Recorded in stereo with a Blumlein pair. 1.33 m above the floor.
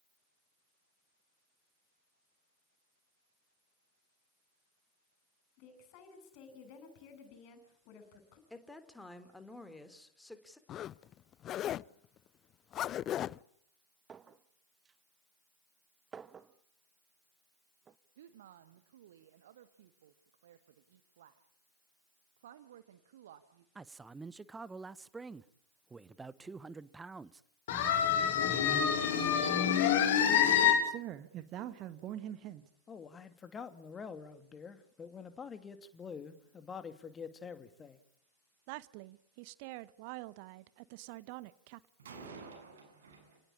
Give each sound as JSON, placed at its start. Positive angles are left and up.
{"t": 5.6, "sound": "a woman speaking", "azimuth_deg": 45, "distance_m": 8.0}
{"t": 8.5, "sound": "a woman speaking", "azimuth_deg": 5, "distance_m": 3.5}
{"t": 10.7, "sound": "a zipper", "azimuth_deg": 30, "distance_m": 0.5}
{"t": 14.1, "sound": "a clink", "azimuth_deg": -20, "distance_m": 1.1}
{"t": 18.2, "sound": "a woman speaking", "azimuth_deg": -60, "distance_m": 1.7}
{"t": 23.8, "sound": "a man speaking", "azimuth_deg": -10, "distance_m": 1.1}
{"t": 27.7, "sound": "a siren", "azimuth_deg": 50, "distance_m": 6.0}
{"t": 30.8, "sound": "a man speaking", "azimuth_deg": -35, "distance_m": 1.6}
{"t": 32.9, "sound": "a man speaking", "azimuth_deg": 20, "distance_m": 2.5}
{"t": 38.7, "sound": "a woman speaking", "azimuth_deg": -45, "distance_m": 0.9}
{"t": 42.0, "sound": "a door slam", "azimuth_deg": -60, "distance_m": 7.5}